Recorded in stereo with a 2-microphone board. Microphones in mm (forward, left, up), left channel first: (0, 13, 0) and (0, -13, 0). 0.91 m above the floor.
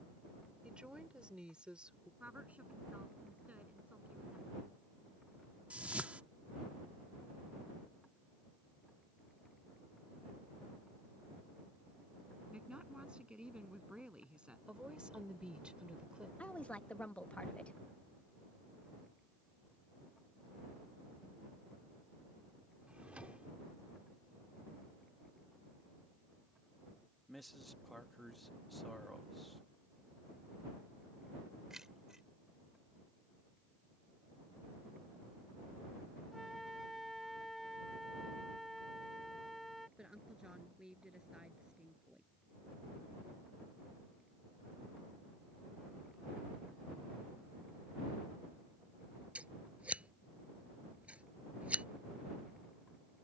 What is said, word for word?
He joined his nieces who Robert shook himself and stood in sulky resentment. McNutt wants to get even with Braley, he said. A voice on the beach under the cliff. I always liked the rumble part of it. Missus Parker's Sorrows. But Uncle John waved it aside disdainfully.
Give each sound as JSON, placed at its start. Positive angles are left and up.
{"t": 0.6, "sound": "a woman speaking", "side_deg": -40}
{"t": 2.2, "sound": "a woman speaking", "side_deg": -75}
{"t": 5.7, "sound": "a whoosh", "side_deg": -60}
{"t": 12.5, "sound": "a woman speaking", "side_deg": -45}
{"t": 14.7, "sound": "a woman speaking", "side_deg": -40}
{"t": 16.4, "sound": "a woman speaking", "side_deg": 55}
{"t": 22.9, "sound": "a drawer", "side_deg": -55}
{"t": 27.3, "sound": "a man speaking", "side_deg": 0}
{"t": 31.7, "sound": "keys jangling", "side_deg": -20}
{"t": 36.3, "sound": "a flute", "side_deg": 5}
{"t": 40.0, "sound": "a woman speaking", "side_deg": -35}
{"t": 49.4, "sound": "scissors", "side_deg": -55}